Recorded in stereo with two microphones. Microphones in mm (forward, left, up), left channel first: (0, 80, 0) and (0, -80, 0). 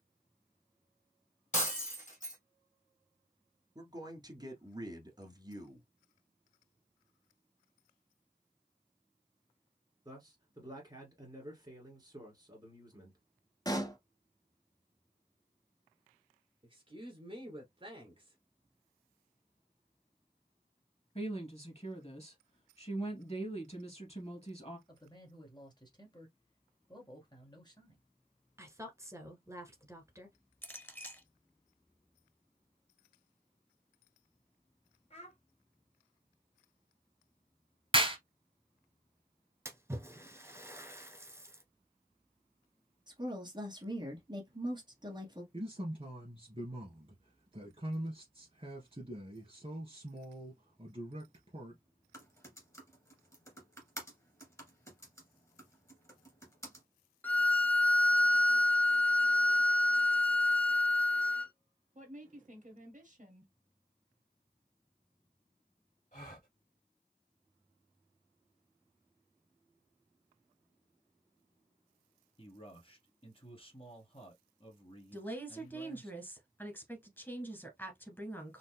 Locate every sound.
1.5 s breaking glass: 50° left (ahead or behind), 1.6 m
3.8 s a man speaking: 25° right (ahead or behind), 1.2 m
10.1 s a man speaking: 25° right (ahead or behind), 1.9 m
13.7 s a pop: 25° left (ahead or behind), 0.8 m
16.6 s a woman speaking: 35° right (ahead or behind), 1.3 m
21.1 s a woman speaking: 40° left (ahead or behind), 2 m
24.9 s a man speaking: 25° left (ahead or behind), 1.8 m
28.6 s a woman speaking: 20° right (ahead or behind), 1.1 m
30.6 s a clink: 10° left (ahead or behind), 0.8 m
35.1 s a child speaking: 45° left (ahead or behind), 1.7 m
37.9 s a clap: 35° right (ahead or behind), 1.1 m
39.6 s a splash: 15° right (ahead or behind), 1.1 m
43.1 s a woman speaking: 30° right (ahead or behind), 1.9 m
45.5 s a man speaking: 40° right (ahead or behind), 1.8 m
52.1 s typing on a keyboard: 20° left (ahead or behind), 1.6 m
57.2 s a violin: 10° left (ahead or behind), 0.5 m
62.0 s a woman speaking: 55° right (ahead or behind), 2 m
66.1 s a gasp: 55° left (ahead or behind), 2.5 m
72.4 s a man speaking: 35° left (ahead or behind), 1.8 m
75.1 s a woman speaking: 15° left (ahead or behind), 1.3 m